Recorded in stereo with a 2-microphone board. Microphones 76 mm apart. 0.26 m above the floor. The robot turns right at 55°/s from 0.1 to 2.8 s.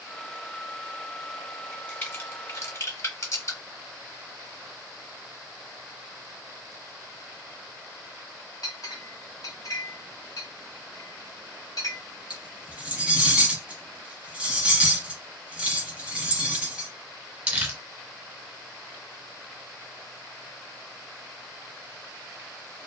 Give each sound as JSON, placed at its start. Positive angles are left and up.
{"t": 1.7, "sound": "a crack", "side_deg": 20, "distance_m": 0.9}
{"t": 8.6, "sound": "a clink", "side_deg": 50, "distance_m": 1.0}
{"t": 12.3, "sound": "cutlery clinking", "side_deg": -15, "distance_m": 1.0}
{"t": 17.5, "sound": "crumpling", "side_deg": -20, "distance_m": 1.3}